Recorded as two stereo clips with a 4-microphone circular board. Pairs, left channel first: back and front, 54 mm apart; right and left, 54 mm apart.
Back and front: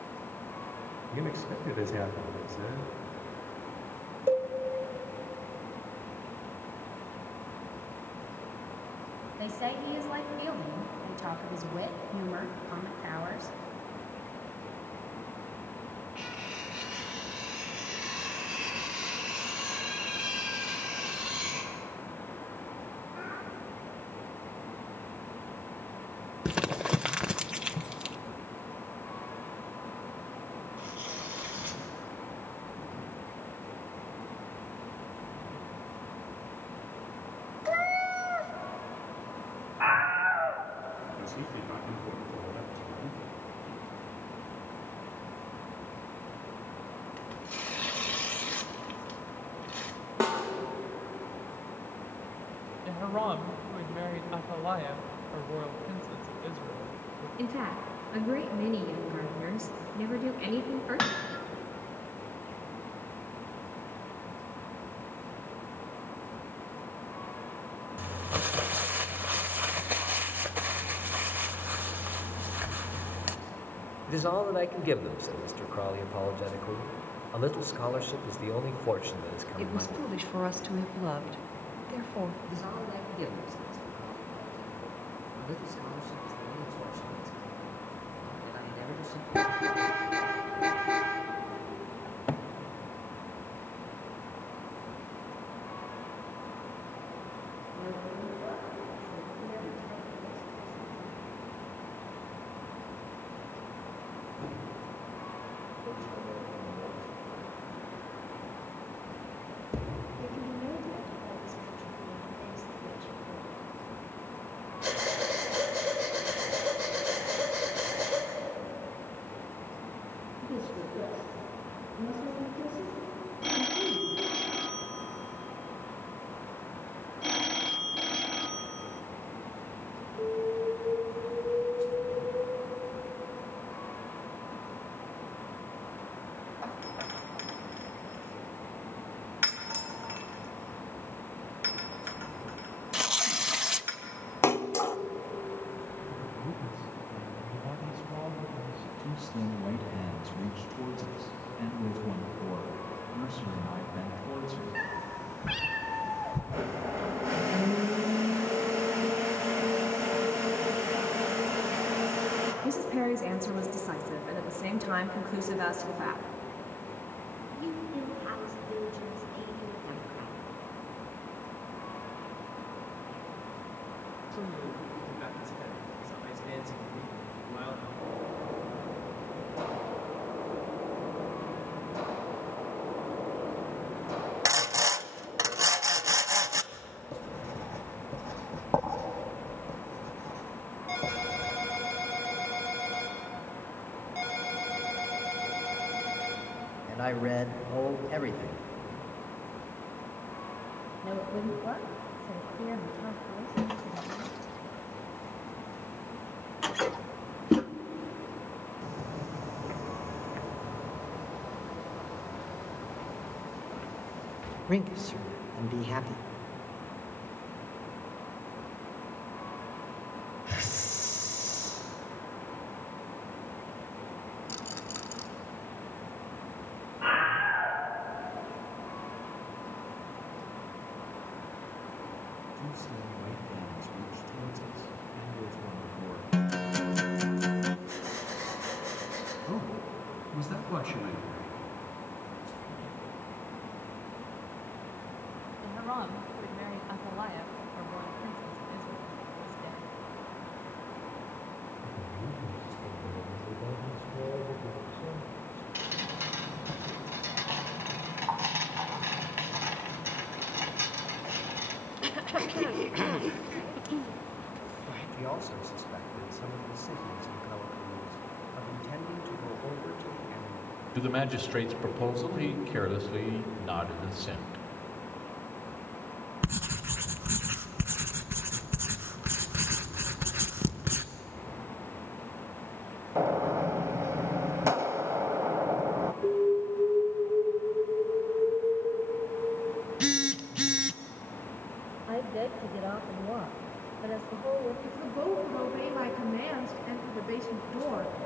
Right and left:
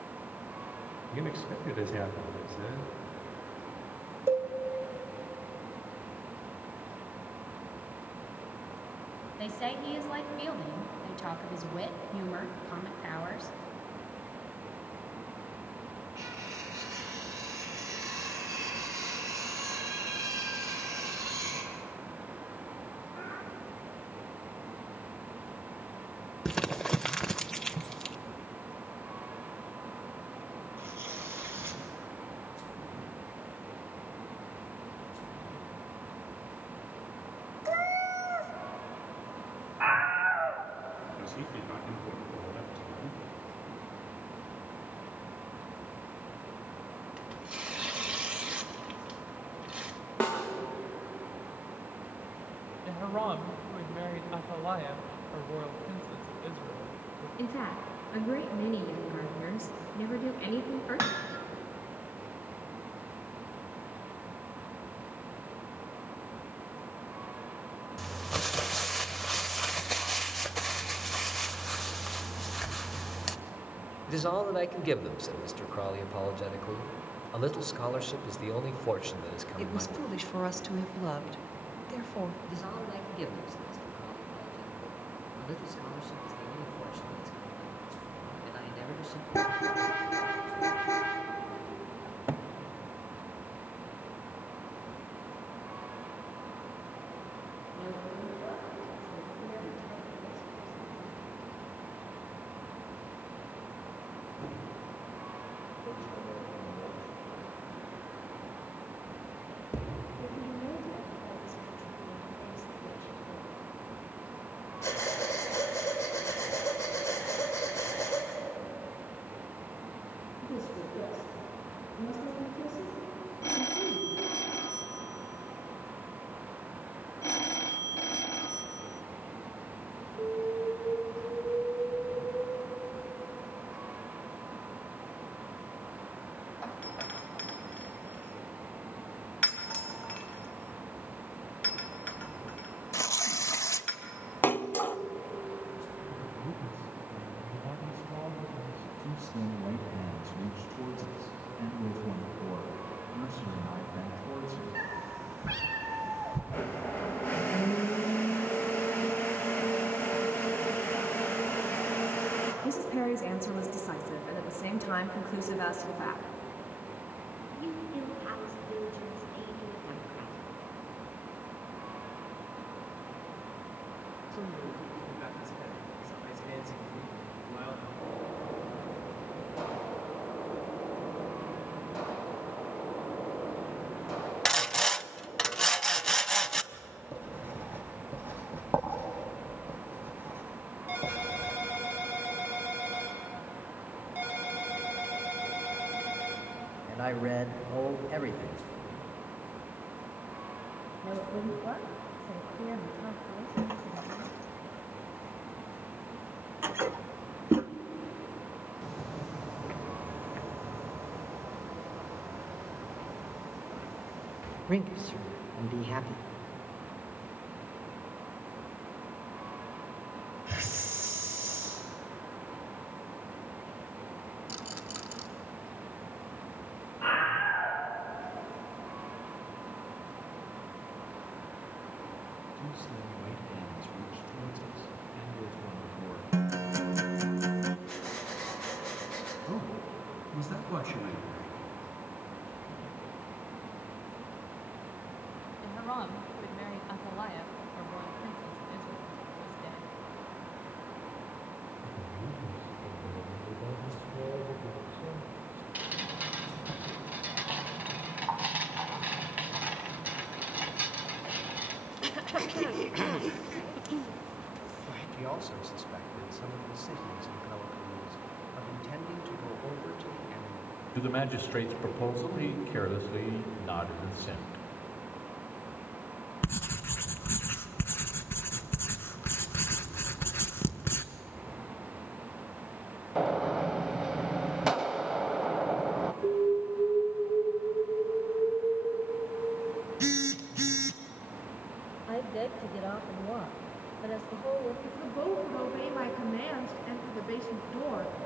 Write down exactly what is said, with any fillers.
Ninguém me consegue desenhar como dizer. They say he is like Fielding. They talk of his wit, humor, comic powers. Hiram, who had married Athaliah, a royal princess of Israel. In fact, a great many young gardeners never do anything first. It is all that I can give them, said Mister Crawley apologetically. A little scholarship is the only fortune that has come my way. It was foolish for us to have loved. Therefore, it is all that I can give them, said Mister Crawley apologetically. A little scholarship is the only fortune that has come my way. That I endeavor to shift. There can be no doubt about this portrait being famously rich in gold. This request must not be considered. Two slim white hands reached towards us, and with one accord, Mercer and I bent towards her. Missus Perry's answer was decisive, and at the same time conclusive as to the fact. You ill-housed villagers made you a Democrat. Suddenly, he threw back his head, his eyes dancing and winking, loudly. And I read, oh, everything. No, it wouldn't what? Said a clear, metallic voice. Drink, sir, and be happy. Two slim white hands reached towards us, and with one accord. Oh, was that why she went away? Hiram, who had married Athaliah, a royal princess of Israel, was dead. I believe this is the man on the garden's wall with the socks. He also suspected some of the cities in Peloponnese of intending to go over to the enemy. To the magistrate's proposal, he carelessly nodded assent. I beg to get off and walk, but as the whole with... If you both would obey my commands to enter the basement door,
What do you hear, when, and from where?
1.1 s a man speaking: 25° left, 2.5 m
4.3 s a cowbell: 50° left, 2.5 m
9.4 s a woman speaking: 15° right, 2 m
16.1 s cutlery clinking: 70° left, 4.5 m
23.1 s a child speaking: 40° right, 7.5 m
26.4 s crumpling: 25° right, 0.7 m
30.8 s tearing paper: 55° left, 3.5 m
37.6 s a cat meowing: 70° left, 1.0 m
39.8 s a scream: 35° left, 1.7 m
41.2 s a man speaking: 20° left, 5.5 m
47.2 s tearing paper: 140° left, 1.2 m
50.2 s a snare drum: 20° right, 6.5 m
52.9 s a woman speaking: 50° left, 2 m
57.4 s a woman speaking: 35° right, 3.5 m
61.0 s hammering: 110° left, 1.6 m
68.0 s crumpling: straight ahead, 0.8 m
74.1 s a man speaking: 165° right, 1.2 m
79.6 s a woman speaking: 5° right, 1.2 m
82.5 s a man speaking: 5° left, 3.5 m
89.3 s a car horn: 65° right, 6.5 m
92.0 s a cupboard door: 120° left, 1.1 m
97.8 s a woman speaking: 5° left, 9 m
104.4 s a squeak: 45° left, 7.5 m
105.9 s hammering: 30° right, 4.5 m
110.2 s a woman speaking: 35° right, 7.5 m
114.8 s breathing: 50° right, 5.5 m
120.4 s a woman speaking: 60° right, 6.5 m
123.4 s a phone ringing: 100° right, 0.8 m
130.2 s an alarm: 60° left, 2.5 m
136.6 s a doorbell: 25° right, 2.5 m
142.9 s tearing paper: 75° right, 0.9 m
144.4 s a splash: 140° right, 0.6 m
146.1 s a man speaking: 60° left, 2.5 m
149.0 s a man speaking: 95° left, 2.5 m
154.8 s a cat meowing: 80° left, 2.5 m
156.5 s a blender: 30° right, 3.5 m
162.6 s a woman speaking: 40° right, 3 m
167.6 s a woman speaking: 45° left, 3.5 m
174.3 s a man speaking: 85° left, 6 m
178.0 s a gunshot: 10° left, 9.5 m
184.4 s sawing: 10° right, 0.7 m
186.7 s writing: 45° left, 4 m
190.9 s a ringtone: 45° left, 5 m
196.9 s a man speaking: 125° left, 1.5 m
201.0 s a woman speaking: 105° left, 1.8 m
203.6 s a toilet flushing: 85° left, 0.5 m
208.8 s footsteps: 5° right, 1.6 m; by 214.6 s 105° left, 4 m
214.7 s a man speaking: 105° left, 1.5 m
220.5 s a hiss: 125° left, 5 m
224.5 s a rattle: 135° left, 1.6 m
227.0 s a scream: 30° right, 9.5 m
232.6 s a man speaking: 30° left, 3 m
236.3 s a guitar: 100° left, 0.7 m
237.9 s breathing: 15° right, 3.5 m
239.4 s a man speaking: 70° left, 4.5 m
245.6 s a woman speaking: 25° right, 2.5 m
251.8 s a man speaking: 135° left, 5.5 m
255.7 s dripping: 40° left, 2 m
261.9 s throat clearing: 35° left, 0.6 m
265.1 s a man speaking: 150° left, 1.7 m
270.9 s a man speaking: 70° right, 1.8 m
276.4 s writing: 45° right, 0.9 m
283.1 s a gunshot: 15° left, 0.8 m
286.2 s an alarm: 50° left, 9 m
290.0 s a phone buzzing: 70° left, 1.0 m
292.1 s a woman speaking: 20° right, 1.0 m
294.8 s a woman speaking: 25° right, 3.5 m